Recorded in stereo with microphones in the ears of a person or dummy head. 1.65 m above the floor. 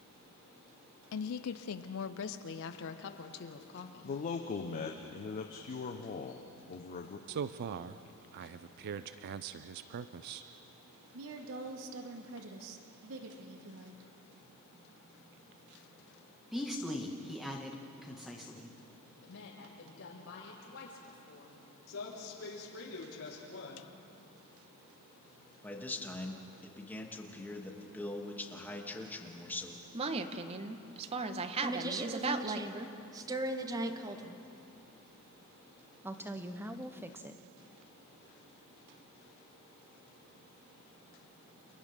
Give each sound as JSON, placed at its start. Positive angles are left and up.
{"t": 1.1, "sound": "a woman speaking", "side_deg": 70, "distance_m": 0.8}
{"t": 4.0, "sound": "a man speaking", "side_deg": 40, "distance_m": 1.2}
{"t": 7.3, "sound": "a man speaking", "side_deg": -55, "distance_m": 0.6}
{"t": 11.1, "sound": "a woman speaking", "side_deg": -75, "distance_m": 1.8}
{"t": 16.5, "sound": "a man speaking", "side_deg": -5, "distance_m": 2.0}
{"t": 19.2, "sound": "a woman speaking", "side_deg": 80, "distance_m": 6.0}
{"t": 21.9, "sound": "a woman speaking", "side_deg": 90, "distance_m": 4.5}
{"t": 25.6, "sound": "a man speaking", "side_deg": 10, "distance_m": 3.0}
{"t": 29.9, "sound": "a woman speaking", "side_deg": -30, "distance_m": 1.5}
{"t": 31.6, "sound": "a woman speaking", "side_deg": -20, "distance_m": 1.9}
{"t": 36.0, "sound": "a woman speaking", "side_deg": -15, "distance_m": 1.0}